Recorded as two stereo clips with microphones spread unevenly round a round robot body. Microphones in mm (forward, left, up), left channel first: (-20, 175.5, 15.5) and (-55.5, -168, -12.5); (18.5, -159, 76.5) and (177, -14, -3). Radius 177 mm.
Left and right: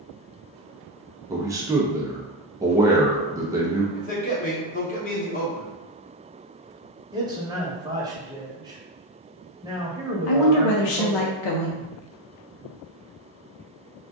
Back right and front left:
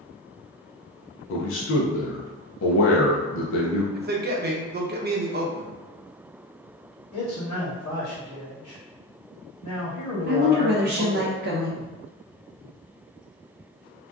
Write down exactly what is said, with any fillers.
So he stood there, aware that they knew. If they get me, they'll get me in the open. It's a minute, I should guess. Now here we are. I wonder whether she'll like going.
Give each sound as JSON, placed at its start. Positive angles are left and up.
{"t": 1.3, "sound": "a man speaking", "azimuth_deg": -170, "distance_m": 0.5}
{"t": 3.9, "sound": "a man speaking", "azimuth_deg": 15, "distance_m": 0.8}
{"t": 7.1, "sound": "a man speaking", "azimuth_deg": -175, "distance_m": 1.0}
{"t": 10.3, "sound": "a woman speaking", "azimuth_deg": 75, "distance_m": 0.5}